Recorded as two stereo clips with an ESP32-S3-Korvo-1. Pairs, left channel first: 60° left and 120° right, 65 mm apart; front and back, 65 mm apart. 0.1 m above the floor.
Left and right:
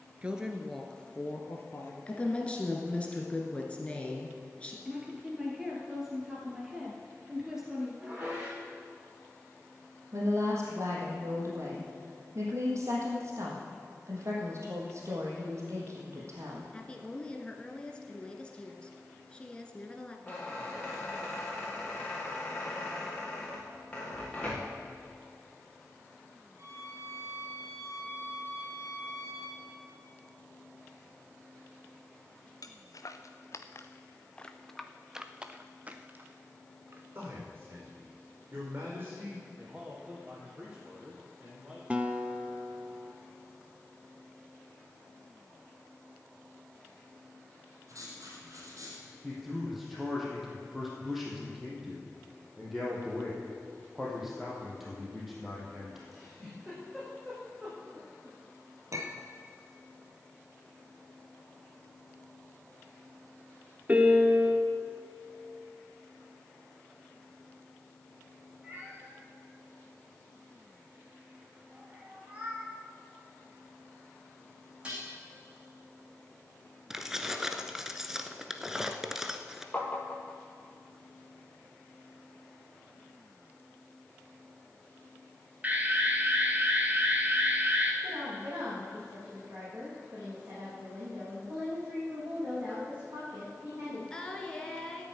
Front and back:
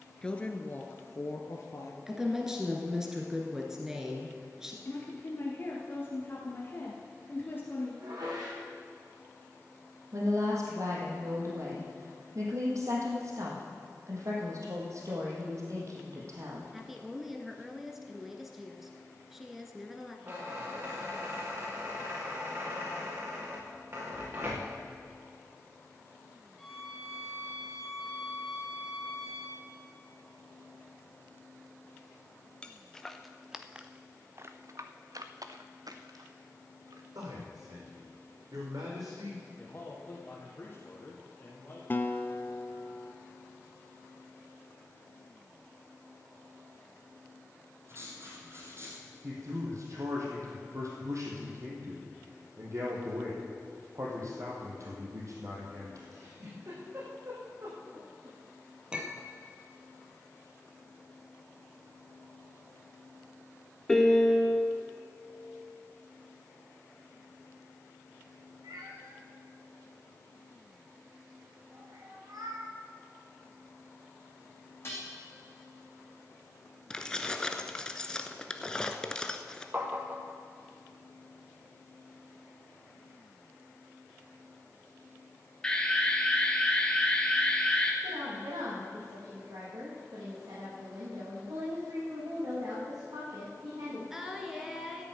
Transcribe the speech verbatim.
Children walked four or five. At the mention of Mister Goodwood's name, "Sh- look in my hair, close on top of my head, come twist for me." When the last wagon rolled away, McLean sat on the stump, and Freckles told the story he was aching to tell. Happy only in her earliest and latest years, she is, nevertheless. I am sending Your Majesty. Your hall built by the Breach Warriors and like. He threw his charge into the first bushes he came to, and galloped away, hardly stopping till he reached Nottingham. Putting his head out the window and pulling the three-year-old note out of his pocket, he handed it. Oh, yeah?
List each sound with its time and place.
0.2 s a woman speaking: 70° right, 1.3 m; by 2.0 s 20° left, 2 m
2.1 s a woman speaking: 110° left, 1.7 m
4.8 s a woman speaking: 40° right, 1.9 m
8.0 s dishes clattering: 175° left, 5.5 m
10.1 s a woman speaking: 150° right, 3.5 m
16.7 s a woman speaking: 100° left, 1.2 m
20.3 s a squeak: 130° left, 4 m
26.6 s a violin: 90° right, 2.5 m
32.6 s footsteps: 75° left, 1.4 m; by 37.0 s 170° right, 2 m
37.1 s a man speaking: 175° right, 6 m
39.6 s a man speaking: 50° right, 3.5 m
41.9 s a guitar: 55° right, 0.7 m
47.9 s writing: 140° right, 3 m
49.2 s a man speaking: 155° left, 3 m
56.1 s a giggle: 150° left, 5.5 m
58.9 s a clink: 105° right, 1.6 m
63.9 s a piano: 75° right, 1.0 m
68.6 s a cat meowing: 170° left, 4.5 m
74.8 s dishes clattering: 50° right, 4 m
76.9 s keys jangling: 55° right, 0.8 m
79.7 s tapping: 125° left, 1.4 m
85.6 s an alarm: 75° right, 1.9 m
88.0 s a woman speaking: 175° right, 5.5 m
94.1 s singing: 110° left, 1.6 m